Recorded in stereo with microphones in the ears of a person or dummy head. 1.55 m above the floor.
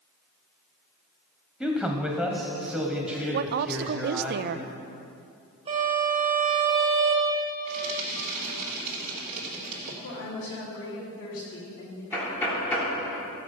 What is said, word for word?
Do come with us, Sylvie entreated. What obstacle is there? I must have great and thirsty.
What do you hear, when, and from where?
1.6 s a man speaking: 5° left (ahead or behind), 1.2 m
3.3 s a woman speaking: 55° right (ahead or behind), 0.5 m
5.7 s a violin: 25° right (ahead or behind), 1.2 m
7.7 s frying: 40° right (ahead or behind), 3.5 m
10.0 s a woman speaking: 65° left (ahead or behind), 3 m
12.1 s knocking: 15° left (ahead or behind), 3.5 m